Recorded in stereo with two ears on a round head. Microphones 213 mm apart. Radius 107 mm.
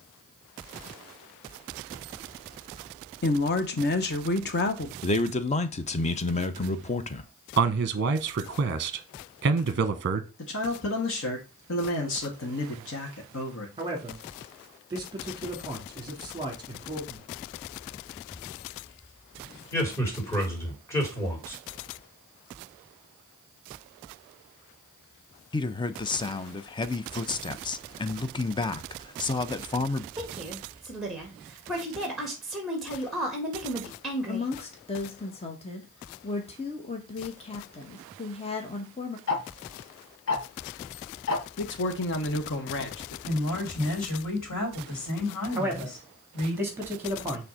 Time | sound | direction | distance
3.2 | a woman speaking | 45° left (ahead or behind) | 1.0 m
5.0 | a man speaking | 30° left (ahead or behind) | 0.6 m
7.6 | a man speaking | 50° right (ahead or behind) | 0.7 m
10.4 | a man speaking | 55° left (ahead or behind) | 1.8 m
13.8 | a man speaking | 20° right (ahead or behind) | 2 m
19.7 | a man speaking | 10° left (ahead or behind) | 3.5 m
25.5 | a man speaking | 20° left (ahead or behind) | 0.5 m
30.2 | a woman speaking | centre (ahead or behind) | 1.6 m
34.3 | a woman speaking | 25° left (ahead or behind) | 1.1 m
39.3 | ticking | 60° left (ahead or behind) | 1.3 m
41.6 | a man speaking | 50° left (ahead or behind) | 1.2 m
43.2 | a woman speaking | 75° left (ahead or behind) | 3 m
45.5 | a man speaking | 10° right (ahead or behind) | 2.5 m